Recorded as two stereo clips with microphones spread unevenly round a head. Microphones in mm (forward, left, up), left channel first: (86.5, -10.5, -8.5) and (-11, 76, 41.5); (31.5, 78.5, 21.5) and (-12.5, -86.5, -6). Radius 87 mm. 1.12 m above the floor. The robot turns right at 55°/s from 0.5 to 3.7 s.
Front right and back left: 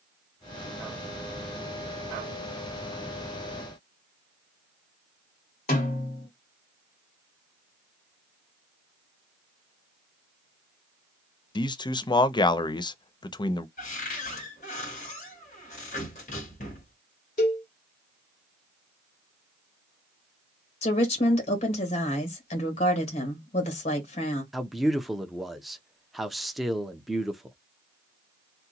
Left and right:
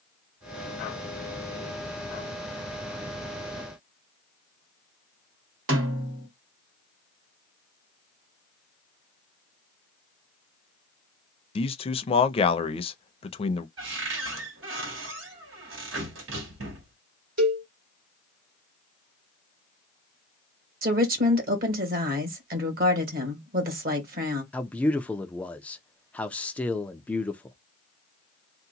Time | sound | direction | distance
5.7 | a snare drum | 105° right | 1.7 m
11.6 | a man speaking | 15° left | 0.6 m
13.8 | a cupboard door | 100° right | 1.6 m
17.4 | a cowbell | 90° right | 0.8 m
20.8 | a woman speaking | 75° right | 1.6 m
24.5 | a man speaking | 15° right | 0.5 m